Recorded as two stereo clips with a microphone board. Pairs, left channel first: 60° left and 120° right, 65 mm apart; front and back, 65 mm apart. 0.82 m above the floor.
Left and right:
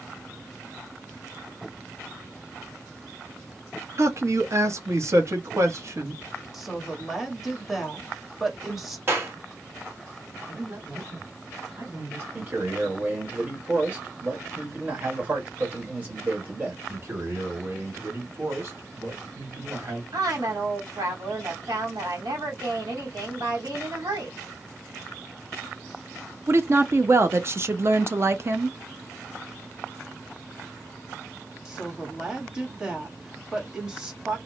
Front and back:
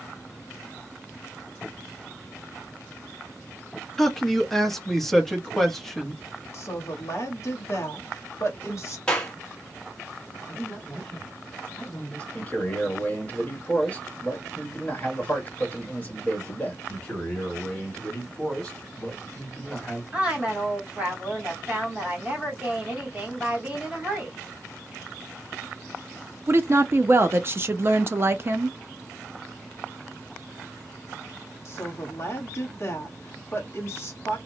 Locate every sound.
4.0 s a man speaking: 85° right, 0.9 m
6.5 s a woman speaking: 35° right, 1.0 m
9.1 s a clap: 75° right, 1.2 m
10.5 s a man speaking: 70° right, 2 m
12.3 s a man speaking: 60° right, 1.4 m
16.9 s a man speaking: 75° right, 2 m
20.1 s a woman speaking: 110° right, 1.7 m
26.5 s a woman speaking: 145° right, 0.6 m
31.6 s a woman speaking: 45° right, 1.2 m